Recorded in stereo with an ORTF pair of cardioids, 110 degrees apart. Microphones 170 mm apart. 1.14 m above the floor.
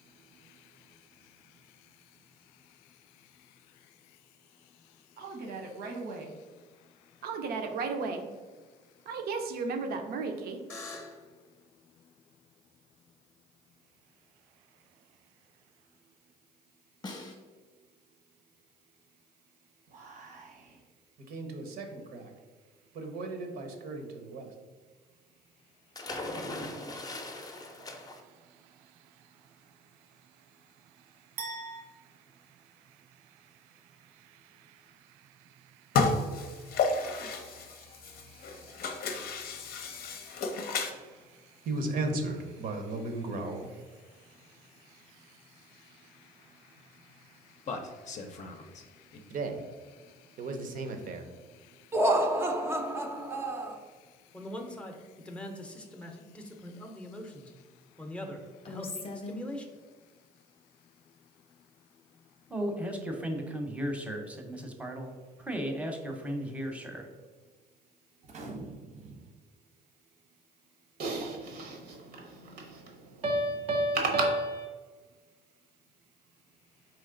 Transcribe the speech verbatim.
I'll get at it right away. I'll get at it right away. I guess you remember that Murray, Kate. We came to a second crack, but avoided it by skirting to the west. He was answered by a loving growl. But, said Franz, then it was the same affair. On the one side, it demands a systematic discipline of the emotions. On the other, a healthy oh, stimulation. Oh, ask your friend to come here, sir, said Missus Bartle. Pray, ask your friend here, sir.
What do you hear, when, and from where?
5.2 s a woman speaking: 70° right, 1.1 m
7.2 s a woman speaking: 65° right, 0.7 m
10.7 s a buzzer: 15° left, 0.8 m
17.0 s a snare drum: 25° left, 0.9 m
19.9 s whispering: 65° right, 1.1 m
21.2 s a man speaking: 65° right, 0.9 m
25.9 s a splash: 20° left, 0.6 m
31.4 s a clink: 55° right, 0.8 m
36.0 s dishes clattering: 65° left, 0.6 m
41.6 s a man speaking: 60° right, 0.8 m
47.7 s a man speaking: 45° left, 0.5 m
49.3 s a man speaking: 55° right, 0.7 m
51.9 s laughter: 15° right, 0.6 m
54.3 s a man speaking: 5° left, 0.6 m
58.6 s a woman speaking: 35° left, 0.8 m
62.5 s a man speaking: 10° right, 0.8 m
68.2 s a gunshot: 45° right, 0.8 m
71.0 s typing on a keyboard: 65° right, 1.0 m
73.2 s a piano: 35° right, 0.6 m